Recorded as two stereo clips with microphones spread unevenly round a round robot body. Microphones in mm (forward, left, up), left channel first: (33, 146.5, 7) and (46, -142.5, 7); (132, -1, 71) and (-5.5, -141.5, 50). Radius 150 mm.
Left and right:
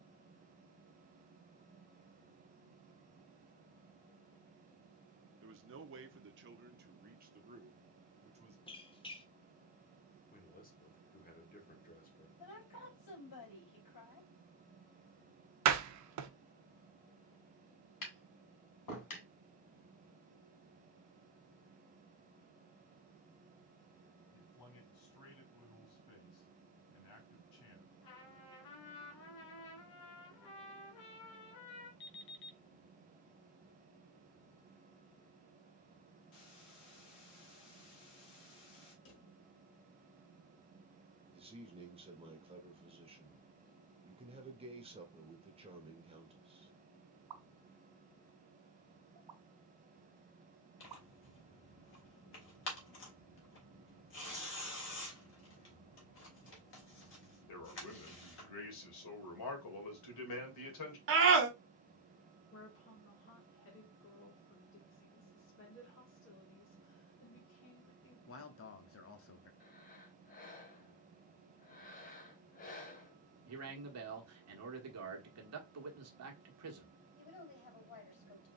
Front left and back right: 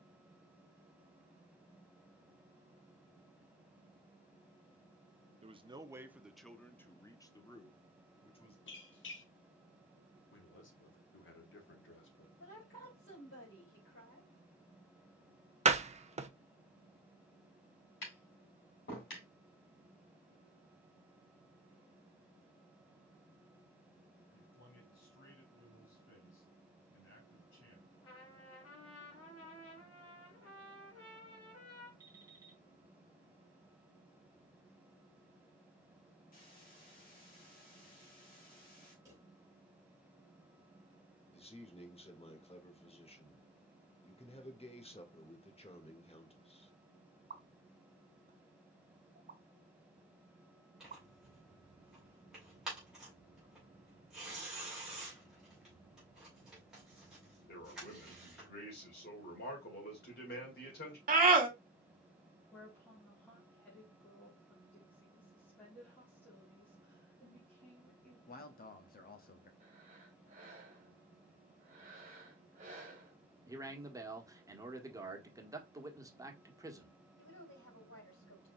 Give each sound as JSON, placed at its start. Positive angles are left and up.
{"t": 5.4, "sound": "a man speaking", "azimuth_deg": -100, "distance_m": 0.8}
{"t": 8.7, "sound": "a squeak", "azimuth_deg": 20, "distance_m": 1.0}
{"t": 10.3, "sound": "a man speaking", "azimuth_deg": 35, "distance_m": 1.7}
{"t": 12.4, "sound": "a woman speaking", "azimuth_deg": 85, "distance_m": 3.0}
{"t": 15.7, "sound": "a door slam", "azimuth_deg": -90, "distance_m": 0.8}
{"t": 18.0, "sound": "tapping", "azimuth_deg": 85, "distance_m": 3.0}
{"t": 24.3, "sound": "a man speaking", "azimuth_deg": 85, "distance_m": 3.0}
{"t": 28.0, "sound": "a trumpet", "azimuth_deg": 85, "distance_m": 2.5}
{"t": 32.0, "sound": "an alarm clock", "azimuth_deg": 150, "distance_m": 0.9}
{"t": 36.3, "sound": "a hiss", "azimuth_deg": 95, "distance_m": 2.0}
{"t": 39.0, "sound": "a drawer", "azimuth_deg": 145, "distance_m": 1.7}
{"t": 41.3, "sound": "a man speaking", "azimuth_deg": -15, "distance_m": 1.6}
{"t": 47.3, "sound": "a pop", "azimuth_deg": -100, "distance_m": 1.8}
{"t": 50.8, "sound": "tearing paper", "azimuth_deg": 140, "distance_m": 2.0}
{"t": 57.5, "sound": "a man speaking", "azimuth_deg": 95, "distance_m": 2.5}
{"t": 61.1, "sound": "a scream", "azimuth_deg": -125, "distance_m": 1.4}
{"t": 62.5, "sound": "a woman speaking", "azimuth_deg": 130, "distance_m": 1.8}
{"t": 68.3, "sound": "a man speaking", "azimuth_deg": 75, "distance_m": 1.1}
{"t": 69.6, "sound": "breathing", "azimuth_deg": 160, "distance_m": 0.7}
{"t": 73.5, "sound": "a man speaking", "azimuth_deg": -70, "distance_m": 1.5}
{"t": 77.2, "sound": "a woman speaking", "azimuth_deg": 85, "distance_m": 3.0}